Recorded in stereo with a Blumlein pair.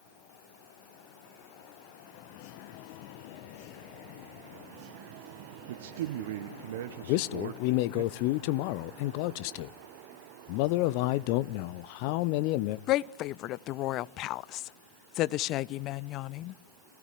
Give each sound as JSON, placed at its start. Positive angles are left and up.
{"t": 5.7, "sound": "a man speaking", "azimuth_deg": -55, "distance_m": 1.2}
{"t": 7.0, "sound": "a man speaking", "azimuth_deg": 45, "distance_m": 0.9}
{"t": 12.9, "sound": "a woman speaking", "azimuth_deg": 35, "distance_m": 0.6}